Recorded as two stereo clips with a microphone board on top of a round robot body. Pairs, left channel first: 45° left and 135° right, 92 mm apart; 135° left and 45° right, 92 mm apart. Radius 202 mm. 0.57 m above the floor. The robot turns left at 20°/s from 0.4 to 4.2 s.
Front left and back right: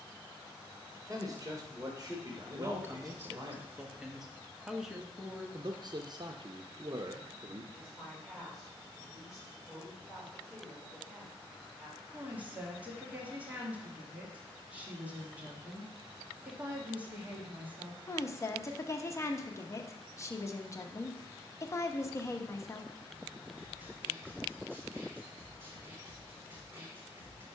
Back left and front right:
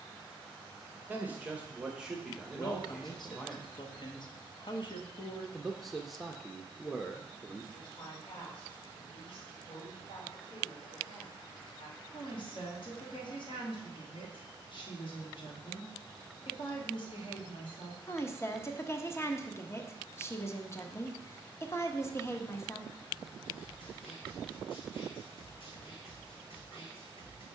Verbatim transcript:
That is just what should be done in all Welcome cases. to my book. And how was your tour? The books of Saki were brief. I asked, please, before we put out the clear for the camp. After I said to forget his hand from it, she resumed gently. If I've misbehaved myself. Aye, sir, to forget his hand forgive it, she resumed gently. If I've misbehaved myself.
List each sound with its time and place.
1.1 s a man speaking: 105° right, 1.5 m; by 3.6 s 155° right, 1.5 m
2.6 s a man speaking: 175° left, 1.0 m; by 5.4 s 140° left, 1.0 m
5.5 s a man speaking: 135° right, 0.7 m
7.7 s a woman speaking: 135° left, 3 m
12.1 s a woman speaking: 150° left, 1.9 m
18.1 s a woman speaking: 90° left, 1.0 m
23.6 s a snare drum: 160° left, 1.5 m